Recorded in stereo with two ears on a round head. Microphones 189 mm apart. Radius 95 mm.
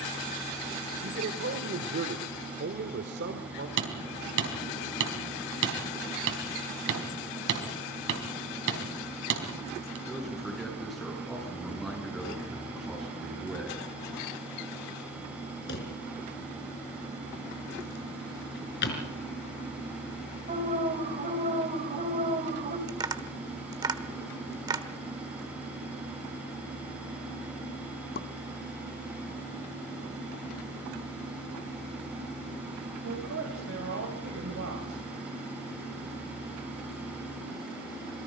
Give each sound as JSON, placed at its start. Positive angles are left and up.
{"t": 1.0, "sound": "a man speaking", "side_deg": -55, "distance_m": 1.6}
{"t": 3.8, "sound": "hammering", "side_deg": -65, "distance_m": 4.0}
{"t": 10.1, "sound": "a man speaking", "side_deg": 0, "distance_m": 7.0}
{"t": 15.7, "sound": "a drawer", "side_deg": 50, "distance_m": 3.5}
{"t": 20.5, "sound": "an alarm", "side_deg": -40, "distance_m": 4.5}
{"t": 22.9, "sound": "tapping", "side_deg": -20, "distance_m": 1.4}
{"t": 28.1, "sound": "a pop", "side_deg": 45, "distance_m": 1.1}
{"t": 33.0, "sound": "a man speaking", "side_deg": -70, "distance_m": 4.0}